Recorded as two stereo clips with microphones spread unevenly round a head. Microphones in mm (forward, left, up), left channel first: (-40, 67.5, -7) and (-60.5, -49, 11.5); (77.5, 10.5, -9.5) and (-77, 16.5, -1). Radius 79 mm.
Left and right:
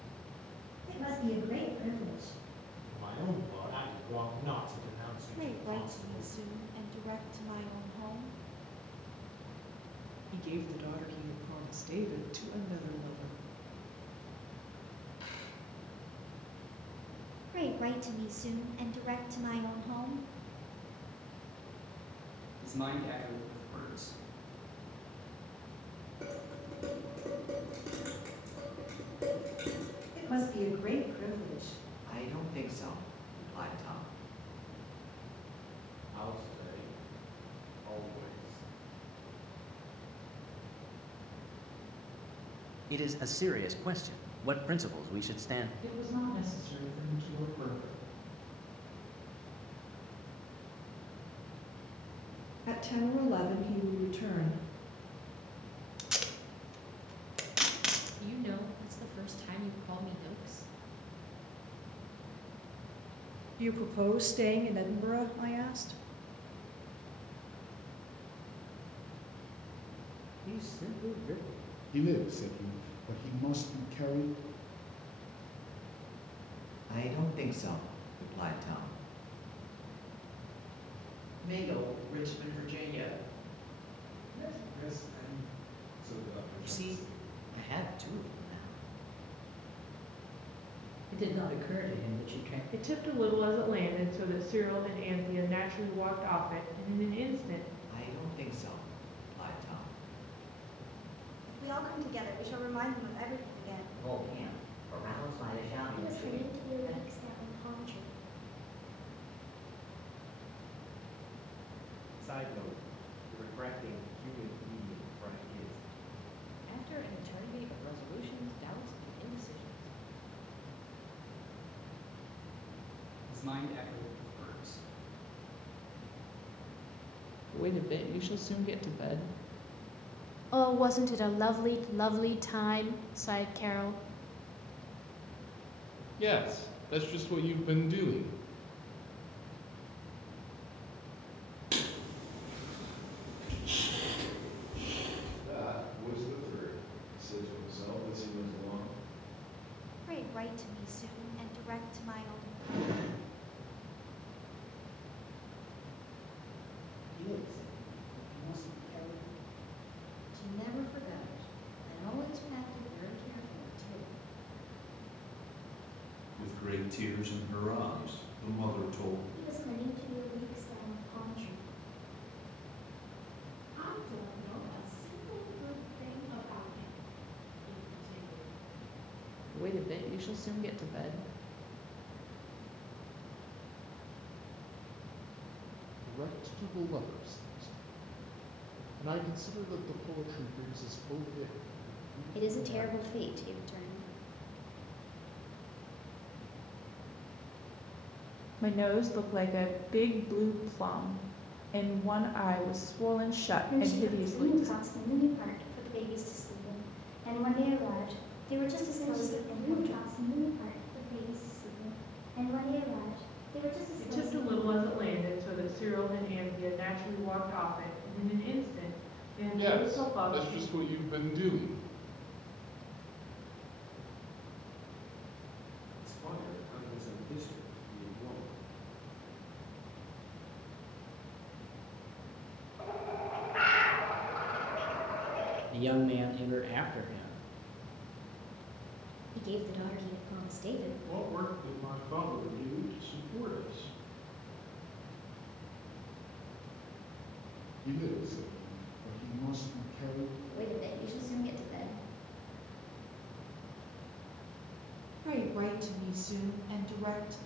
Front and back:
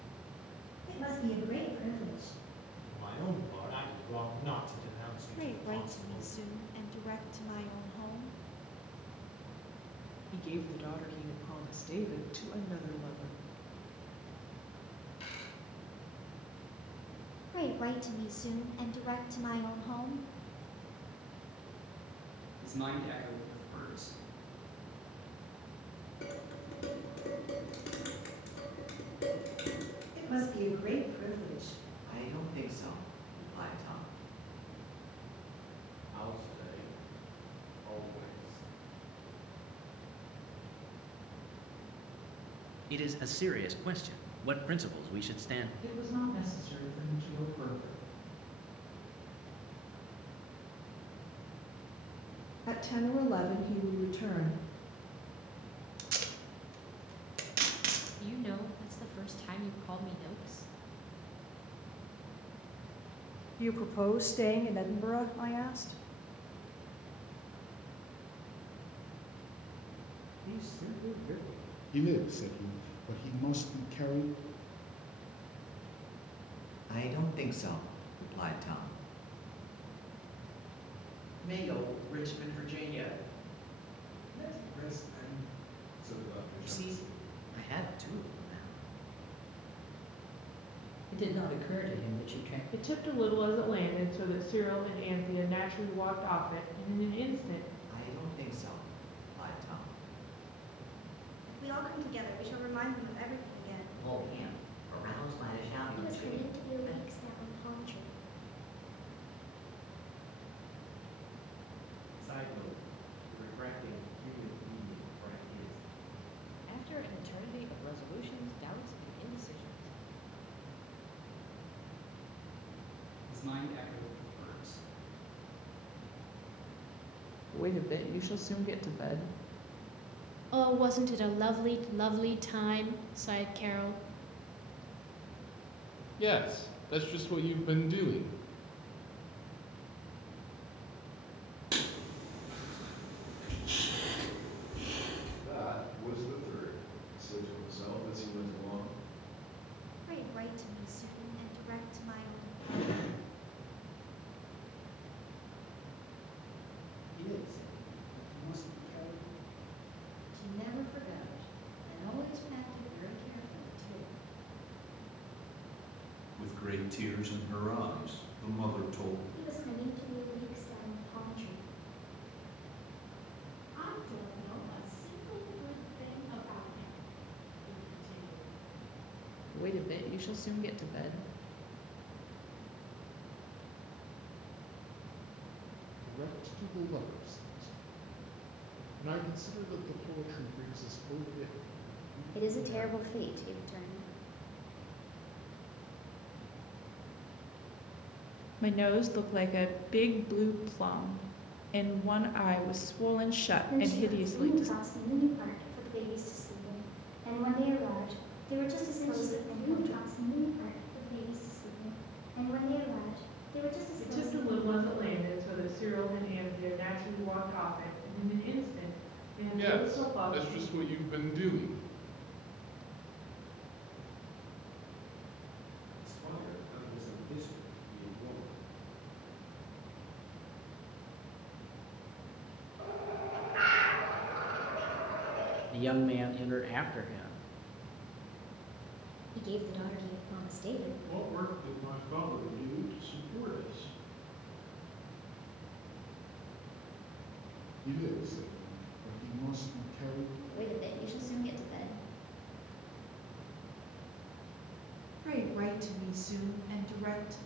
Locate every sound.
0.9 s a woman speaking: 75° right, 2.5 m; by 2.4 s 45° right, 3 m
2.9 s a man speaking: 60° right, 4 m
5.4 s a woman speaking: 45° right, 0.5 m
10.3 s a woman speaking: 85° right, 0.9 m
15.2 s a dropped coin: 30° left, 1.5 m
17.5 s a woman speaking: 65° right, 0.6 m
22.6 s a man speaking: 165° right, 2.5 m
26.2 s dishes clattering: 30° right, 2.0 m
30.1 s a woman speaking: 150° left, 3.5 m
32.1 s a man speaking: 170° left, 2.0 m
36.1 s a man speaking: 115° right, 3 m
42.9 s a man speaking: 160° right, 0.6 m
45.8 s a woman speaking: 120° right, 2 m
52.7 s a woman speaking: 60° left, 0.8 m
56.0 s tape being pulled: straight behind, 0.9 m
58.2 s a woman speaking: 90° right, 0.7 m
63.6 s a woman speaking: 75° right, 0.5 m
70.5 s a man speaking: 170° left, 0.9 m
71.9 s a man speaking: 40° left, 0.8 m
76.9 s a man speaking: 35° left, 1.1 m
81.4 s a woman speaking: 90° right, 2.5 m
84.3 s a man speaking: 85° right, 2.5 m
86.6 s a man speaking: 130° right, 1.0 m
91.1 s a man speaking: 55° right, 1.3 m
92.7 s a woman speaking: 60° right, 0.8 m
97.9 s a man speaking: 110° left, 1.8 m
101.5 s a woman speaking: 160° right, 1.7 m
103.9 s a man speaking: 5° right, 1.7 m
106.0 s a woman speaking: 50° right, 1.0 m
112.2 s a man speaking: 175° left, 1.3 m
116.7 s a man speaking: 45° left, 0.8 m
123.3 s a man speaking: 175° right, 3 m
127.5 s a woman speaking: 65° left, 0.6 m
130.5 s a woman speaking: 140° left, 0.6 m
136.2 s a man speaking: 50° left, 0.7 m
141.7 s writing: 115° right, 3.5 m
145.4 s a man speaking: 80° right, 3 m
150.1 s a woman speaking: 160° left, 1.1 m
152.6 s a drawer: 55° right, 0.7 m
157.2 s a man speaking: 20° left, 1.6 m
160.3 s a woman speaking: 135° left, 2 m
166.4 s a man speaking: 90° left, 1.8 m
169.3 s a woman speaking: 45° right, 4 m
173.7 s a woman speaking: 90° right, 4 m
179.5 s a woman speaking: 5° right, 0.6 m
186.1 s a man speaking: 150° right, 0.6 m
192.3 s a woman speaking: 70° left, 0.7 m
198.6 s a woman speaking: 20° left, 0.5 m
203.7 s a woman speaking: 115° left, 2.5 m
209.0 s a woman speaking: 40° right, 1.0 m
214.0 s a woman speaking: 150° left, 3.5 m
219.6 s a man speaking: 155° right, 1.2 m
226.0 s a man speaking: 145° left, 1.6 m
232.8 s a bird: 160° left, 1.7 m
235.7 s a man speaking: 80° right, 0.6 m
239.3 s a woman speaking: 120° right, 1.2 m
241.1 s a man speaking: 150° right, 1.7 m
247.8 s a man speaking: 115° left, 1.8 m
250.5 s a woman speaking: 40° left, 1.5 m
255.2 s a woman speaking: 145° right, 1.0 m